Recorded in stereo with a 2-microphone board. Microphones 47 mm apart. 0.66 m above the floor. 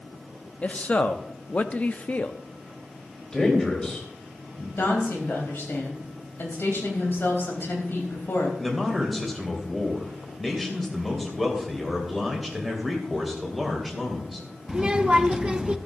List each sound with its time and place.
0.6 s a man speaking: 30° left (ahead or behind), 0.7 m
3.3 s a man speaking: 15° left (ahead or behind), 4 m
4.8 s a woman speaking: 55° left (ahead or behind), 3.5 m
8.6 s a man speaking: 5° left (ahead or behind), 3 m
14.7 s a child speaking: 20° right (ahead or behind), 0.6 m